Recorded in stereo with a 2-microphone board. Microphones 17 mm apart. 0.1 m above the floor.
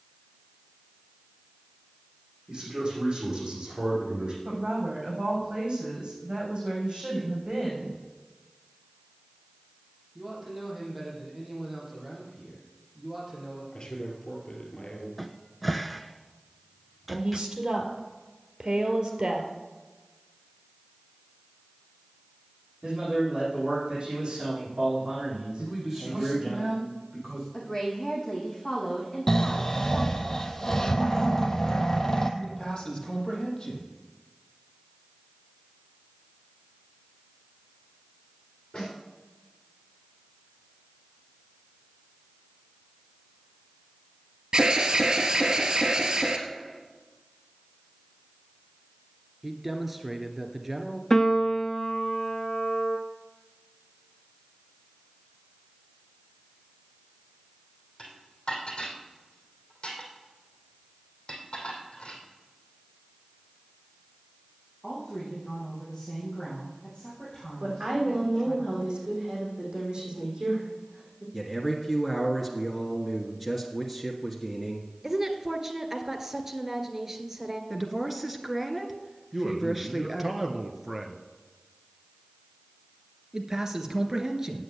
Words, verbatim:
He suggests resources as hard when there's But Robert, of all places, that was where he shouldn't have been. You ought to know him better than anyone else around here. You ought to know. I should have forfeited my oath. And he stood up, pale as death. His mother let the work that she was sewing fall upon her knees. Did we distrust the man? Because a gray-haired lady followed and it passes comprehension. He demonstrated that the general All three had gone over the same ground at separate times. But I well know how this good head of the dervishes may cure. Yet every few hours we all knew just which ship was gaining. Isn't it fortunate I've got such an imagination, Seren? The divorce is granted? You are losing your time, old friend. It passes comprehension.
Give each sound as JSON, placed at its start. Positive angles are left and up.
{"t": 2.5, "sound": "a man speaking", "side_deg": -45, "distance_m": 6.5}
{"t": 4.5, "sound": "a woman speaking", "side_deg": -50, "distance_m": 6.0}
{"t": 10.2, "sound": "a man speaking", "side_deg": -10, "distance_m": 5.0}
{"t": 13.7, "sound": "a man speaking", "side_deg": 50, "distance_m": 2.5}
{"t": 15.2, "sound": "a cupboard door", "side_deg": 0, "distance_m": 0.6}
{"t": 17.1, "sound": "a woman speaking", "side_deg": -50, "distance_m": 2.5}
{"t": 22.8, "sound": "a man speaking", "side_deg": -40, "distance_m": 5.5}
{"t": 25.6, "sound": "a man speaking", "side_deg": -15, "distance_m": 7.0}
{"t": 27.5, "sound": "a woman speaking", "side_deg": 30, "distance_m": 4.5}
{"t": 29.3, "sound": "snoring", "side_deg": 25, "distance_m": 1.1}
{"t": 32.4, "sound": "a man speaking", "side_deg": 35, "distance_m": 4.0}
{"t": 38.7, "sound": "a snare drum", "side_deg": 40, "distance_m": 6.5}
{"t": 44.5, "sound": "an alarm", "side_deg": -50, "distance_m": 1.4}
{"t": 49.4, "sound": "a man speaking", "side_deg": -15, "distance_m": 1.3}
{"t": 51.1, "sound": "a piano", "side_deg": 20, "distance_m": 1.7}
{"t": 58.0, "sound": "dishes clattering", "side_deg": 60, "distance_m": 3.0}
{"t": 64.8, "sound": "a woman speaking", "side_deg": 30, "distance_m": 4.5}
{"t": 67.6, "sound": "a woman speaking", "side_deg": -50, "distance_m": 4.5}
{"t": 71.3, "sound": "a man speaking", "side_deg": 5, "distance_m": 1.4}
{"t": 75.0, "sound": "a woman speaking", "side_deg": -20, "distance_m": 1.4}
{"t": 77.7, "sound": "a woman speaking", "side_deg": -5, "distance_m": 1.2}
{"t": 79.3, "sound": "a man speaking", "side_deg": -15, "distance_m": 1.3}
{"t": 83.3, "sound": "a man speaking", "side_deg": -30, "distance_m": 1.3}